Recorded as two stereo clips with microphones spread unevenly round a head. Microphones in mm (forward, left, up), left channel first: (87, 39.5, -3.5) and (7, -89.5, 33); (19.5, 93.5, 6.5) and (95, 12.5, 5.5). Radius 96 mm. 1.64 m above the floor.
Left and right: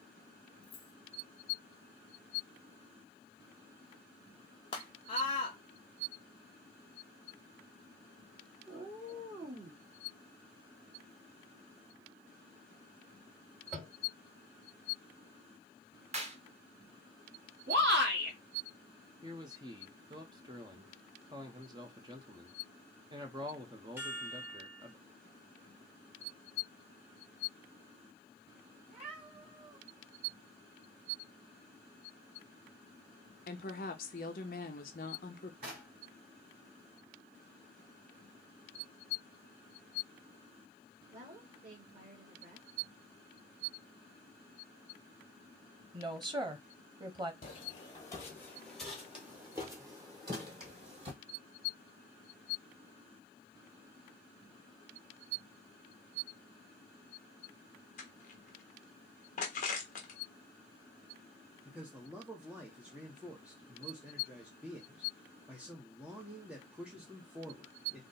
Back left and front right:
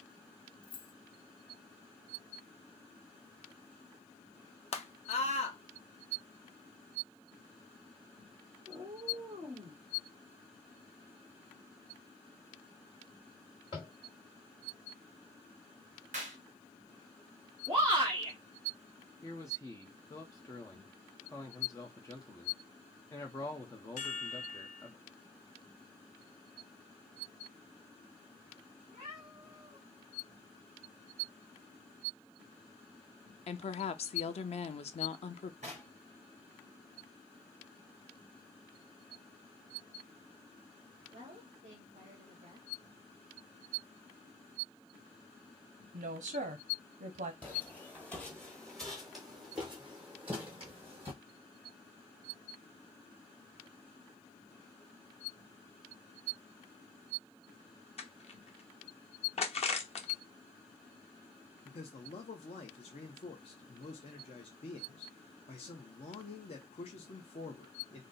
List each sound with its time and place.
0.6 s keys jangling: 120° left, 0.7 m
4.7 s a scream: 130° left, 0.9 m
8.7 s a cat meowing: 110° right, 1.4 m
13.7 s tapping: 160° left, 1.7 m
16.1 s a clap: 80° right, 0.9 m
17.7 s a shout: 125° right, 1.2 m
19.2 s a man speaking: 165° right, 0.6 m
24.0 s a chime: 155° left, 0.7 m
28.9 s a cat meowing: 100° right, 2.5 m
33.5 s a woman speaking: 105° left, 0.7 m
35.6 s knocking: 105° right, 2.5 m
41.1 s a woman speaking: 90° right, 1.5 m
45.9 s a woman speaking: 60° right, 1.0 m
47.4 s footsteps: 90° left, 1.7 m; by 51.1 s 120° right, 2.5 m
58.0 s crushing: 105° left, 1.0 m
61.6 s a man speaking: 165° left, 0.7 m